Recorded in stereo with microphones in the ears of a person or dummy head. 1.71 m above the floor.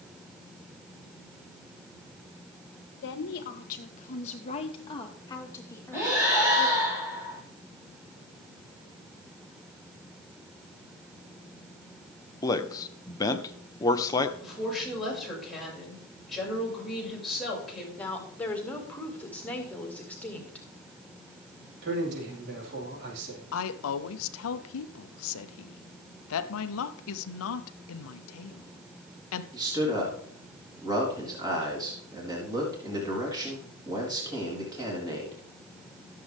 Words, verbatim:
Then the archer comes right up out of the earth. Legs, bent or slight. Before she left her cannon, General Greene himself came. Now, there is no proof that Snaefell is extinct. Turning to him, therefore, I say, I always tell people, said he, that my luck is not in my tail. And he stood up, rubbed his eyes, and then looked in the direction whence came the cannonade.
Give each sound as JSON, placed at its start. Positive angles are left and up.
{"t": 3.0, "sound": "a woman speaking", "side_deg": 55, "distance_m": 1.5}
{"t": 5.9, "sound": "breathing", "side_deg": -10, "distance_m": 2.0}
{"t": 12.4, "sound": "a man speaking", "side_deg": 20, "distance_m": 1.0}
{"t": 14.4, "sound": "a woman speaking", "side_deg": 0, "distance_m": 6.0}
{"t": 18.0, "sound": "a woman speaking", "side_deg": 10, "distance_m": 2.0}
{"t": 21.8, "sound": "a man speaking", "side_deg": -60, "distance_m": 4.5}
{"t": 23.5, "sound": "a woman speaking", "side_deg": 75, "distance_m": 0.8}
{"t": 29.5, "sound": "a man speaking", "side_deg": -20, "distance_m": 3.5}